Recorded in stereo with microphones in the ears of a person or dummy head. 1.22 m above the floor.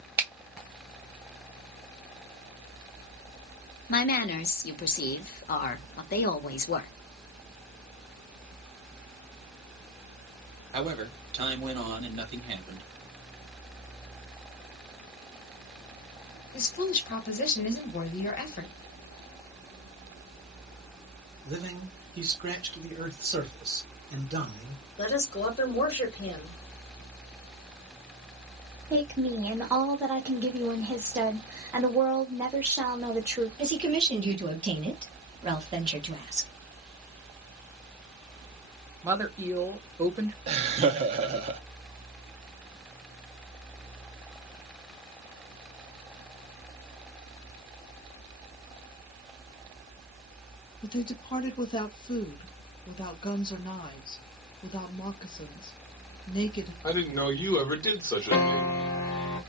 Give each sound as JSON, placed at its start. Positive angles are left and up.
{"t": 0.2, "sound": "a finger snap", "side_deg": -10, "distance_m": 0.6}
{"t": 3.9, "sound": "a woman speaking", "side_deg": 40, "distance_m": 0.6}
{"t": 10.7, "sound": "a man speaking", "side_deg": -30, "distance_m": 0.9}
{"t": 16.5, "sound": "a woman speaking", "side_deg": 45, "distance_m": 1.1}
{"t": 21.4, "sound": "a man speaking", "side_deg": -30, "distance_m": 1.4}
{"t": 25.0, "sound": "a woman speaking", "side_deg": 25, "distance_m": 1.5}
{"t": 28.9, "sound": "a woman speaking", "side_deg": -10, "distance_m": 0.6}
{"t": 33.6, "sound": "a woman speaking", "side_deg": -30, "distance_m": 1.7}
{"t": 39.0, "sound": "a woman speaking", "side_deg": -15, "distance_m": 0.6}
{"t": 40.5, "sound": "laughter", "side_deg": -30, "distance_m": 0.5}
{"t": 50.8, "sound": "a woman speaking", "side_deg": 20, "distance_m": 0.6}
{"t": 56.8, "sound": "a man speaking", "side_deg": 20, "distance_m": 1.3}
{"t": 58.3, "sound": "a piano", "side_deg": 40, "distance_m": 1.0}